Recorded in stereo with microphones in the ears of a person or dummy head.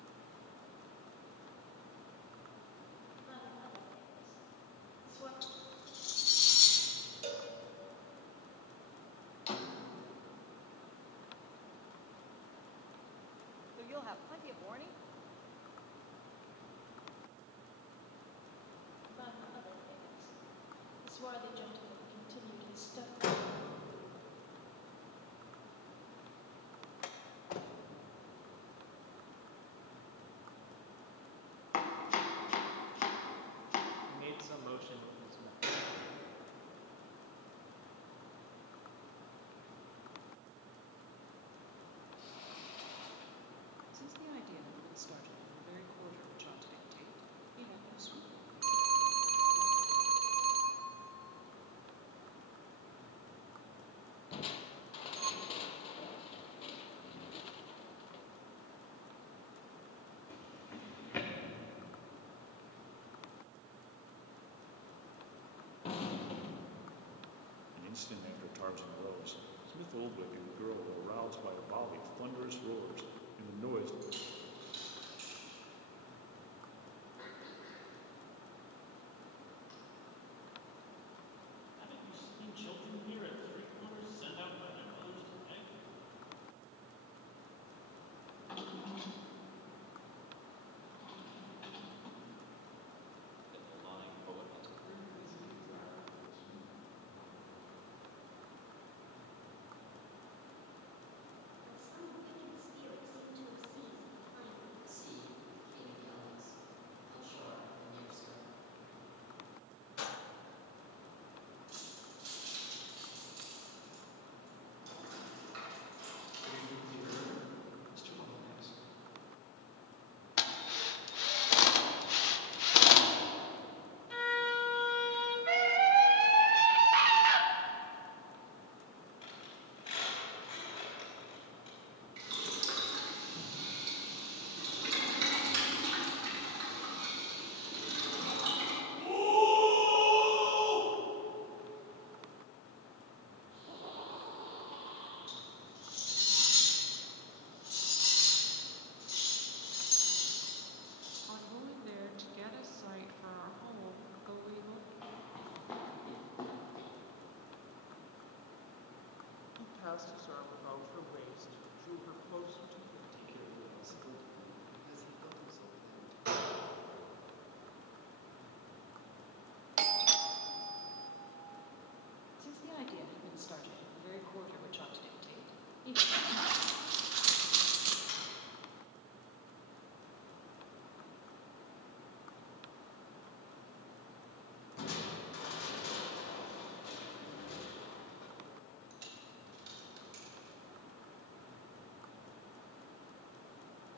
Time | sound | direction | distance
3.2 | a woman speaking | 10° left (ahead or behind) | 3 m
5.4 | cutlery clinking | 65° left (ahead or behind) | 5.5 m
7.2 | a cowbell | 35° right (ahead or behind) | 1.2 m
9.5 | a door slam | 35° left (ahead or behind) | 1.7 m
13.8 | a woman speaking | 10° right (ahead or behind) | 0.6 m
19.1 | a woman speaking | 20° left (ahead or behind) | 2 m
23.2 | a door slam | 35° left (ahead or behind) | 0.7 m
31.7 | chopping | 40° left (ahead or behind) | 1.3 m
34.1 | a man speaking | 75° right (ahead or behind) | 0.6 m
35.6 | a gunshot | 50° right (ahead or behind) | 2.0 m
42.2 | a sliding door | 45° left (ahead or behind) | 3.5 m
43.9 | a woman speaking | 45° right (ahead or behind) | 1.2 m
48.6 | a phone ringing | 35° right (ahead or behind) | 0.5 m
54.3 | crushing | 30° left (ahead or behind) | 0.6 m
60.3 | a drawer | 15° left (ahead or behind) | 1.8 m
65.8 | an explosion | 35° left (ahead or behind) | 1.3 m
67.8 | a man speaking | 50° right (ahead or behind) | 1.0 m
74.0 | a dropped coin | 55° right (ahead or behind) | 5 m
77.2 | throat clearing | 15° left (ahead or behind) | 2.5 m
81.8 | a man speaking | 30° left (ahead or behind) | 2.5 m
88.4 | a drawer | 10° left (ahead or behind) | 2 m
93.5 | a man speaking | 30° right (ahead or behind) | 1.7 m
94.8 | a man speaking | 50° left (ahead or behind) | 4.5 m
101.6 | a woman speaking | 75° right (ahead or behind) | 4.5 m
104.8 | a man speaking | 50° right (ahead or behind) | 5 m
110.0 | a gunshot | 75° left (ahead or behind) | 1.0 m
111.7 | keys jangling | 80° right | 5 m
116.4 | a man speaking | 85° left | 4.5 m
120.4 | a drill | 70° left (ahead or behind) | 1.1 m
124.1 | a violin | 5° left (ahead or behind) | 1.5 m
125.5 | a scream | 45° right (ahead or behind) | 1.0 m
129.2 | a squeak | 35° left (ahead or behind) | 6 m
132.2 | boiling | 85° right | 3.5 m
138.9 | a scream | 10° right (ahead or behind) | 4 m
143.5 | laughter | 30° right (ahead or behind) | 1.8 m
145.3 | cutlery clinking | 25° left (ahead or behind) | 3.5 m
151.3 | a woman speaking | 60° right (ahead or behind) | 0.9 m
155.0 | footsteps | 5° left (ahead or behind) | 2.5 m
159.6 | a woman speaking | 70° left (ahead or behind) | 1.0 m
163.1 | a man speaking | 90° right | 2 m
166.2 | a gunshot | 40° right (ahead or behind) | 1.1 m
169.8 | a doorbell | 40° right (ahead or behind) | 0.5 m
172.4 | a woman speaking | 15° left (ahead or behind) | 1.7 m
175.9 | a zipper | 75° right (ahead or behind) | 1.2 m
178.1 | a camera shutter | 65° left (ahead or behind) | 4.5 m
184.8 | crushing | 55° left (ahead or behind) | 2 m
188.9 | a dropped coin | 40° right (ahead or behind) | 1.0 m